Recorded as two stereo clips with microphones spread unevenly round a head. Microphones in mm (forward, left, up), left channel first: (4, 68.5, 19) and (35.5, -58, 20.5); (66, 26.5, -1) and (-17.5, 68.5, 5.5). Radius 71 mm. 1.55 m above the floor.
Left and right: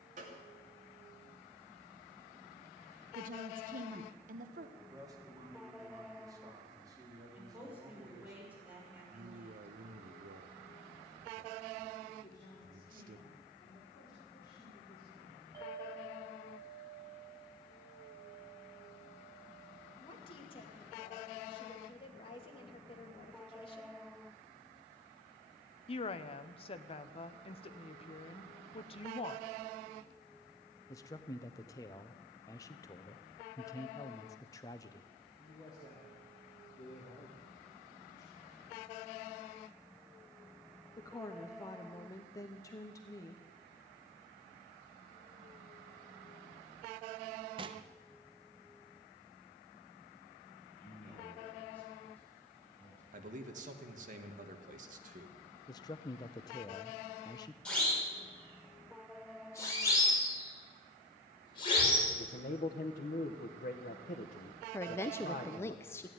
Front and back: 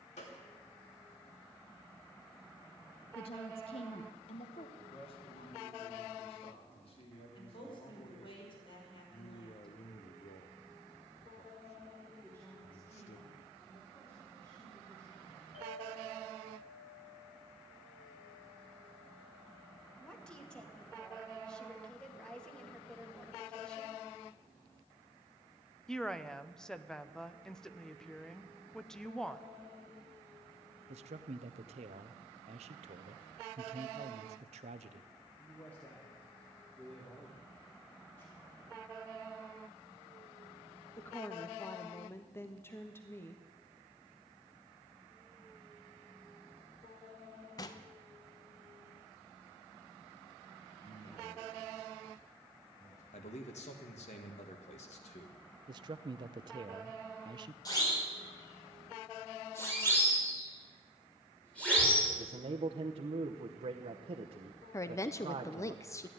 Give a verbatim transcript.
The Giants came up in the first. The rest of them will stop. See the evidence. Both on your way to that half mile. The Giants came up in the first. What do you take me for? She repeated, rising in her bitter mortification. Here I am, said Vantha, instantly appearing. What do you want? It struck me that the tale, as she told it, contained elements of tragedy. What's that? Really hard? The coroner thought a moment, then turned to me. I believe it's something the same in other places, too. It struck me that the tale, as she this enabled him to move with great rapidity. Her adventure with the lynx, she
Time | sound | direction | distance
0.2 | a gunshot | 45° right | 2.5 m
3.1 | a woman speaking | 60° right | 0.9 m
4.8 | a man speaking | 15° right | 4 m
7.3 | a woman speaking | 5° left | 6 m
9.1 | a man speaking | 60° right | 0.8 m
12.2 | a woman speaking | 45° left | 4 m
15.5 | a clink | 15° right | 7 m
20.0 | a woman speaking | 55° left | 2.5 m
25.9 | a woman speaking | 55° left | 0.9 m
30.9 | a man speaking | 170° left | 0.8 m
35.4 | a man speaking | 40° left | 2.5 m
41.0 | a woman speaking | 40° left | 0.9 m
47.6 | knocking | 60° right | 0.7 m
50.8 | a man speaking | 25° left | 8.5 m
53.1 | a man speaking | 50° right | 1.6 m
55.7 | a man speaking | 160° left | 0.6 m
57.6 | a siren | 20° left | 6 m
62.2 | a man speaking | 140° left | 0.9 m
64.7 | a woman speaking | 30° left | 0.6 m